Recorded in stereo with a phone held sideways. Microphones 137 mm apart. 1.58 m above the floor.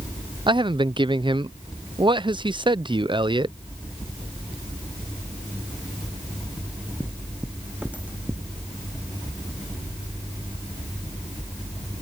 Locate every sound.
0.5 s a man speaking: 35° right (ahead or behind)
6.6 s footsteps: 5° right (ahead or behind); by 8.5 s 10° right (ahead or behind)